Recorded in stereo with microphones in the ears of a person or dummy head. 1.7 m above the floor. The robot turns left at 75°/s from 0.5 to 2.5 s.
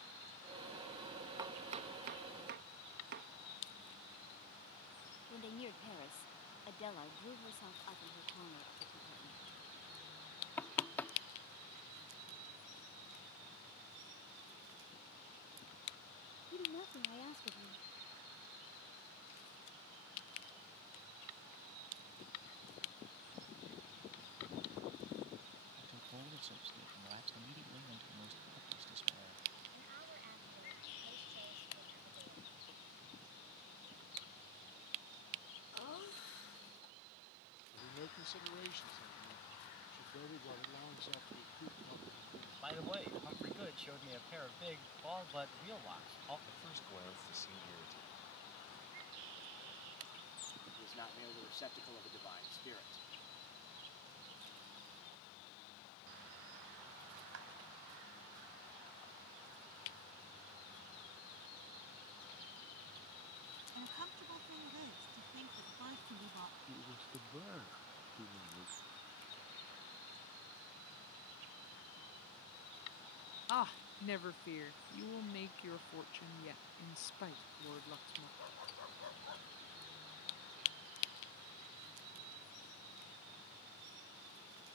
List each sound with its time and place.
1.4 s chopping: 20° right (ahead or behind); by 3.3 s 50° right (ahead or behind)
5.3 s a woman speaking: 30° left (ahead or behind)
10.6 s knocking: 10° left (ahead or behind)
16.5 s a woman speaking: 35° left (ahead or behind)
25.8 s a man speaking: 35° right (ahead or behind)
29.7 s a woman speaking: 55° right (ahead or behind)
35.7 s laughter: 70° left (ahead or behind)
37.7 s a man speaking: 55° left (ahead or behind)
42.6 s a man speaking: 5° right (ahead or behind)
46.5 s a man speaking: 15° left (ahead or behind)
50.8 s a man speaking: 20° left (ahead or behind)
57.3 s a clap: 85° right
63.8 s a woman speaking: 80° right
66.7 s a man speaking: 5° right (ahead or behind)
73.5 s a woman speaking: 50° left (ahead or behind)
78.4 s a dog barking: 75° left (ahead or behind)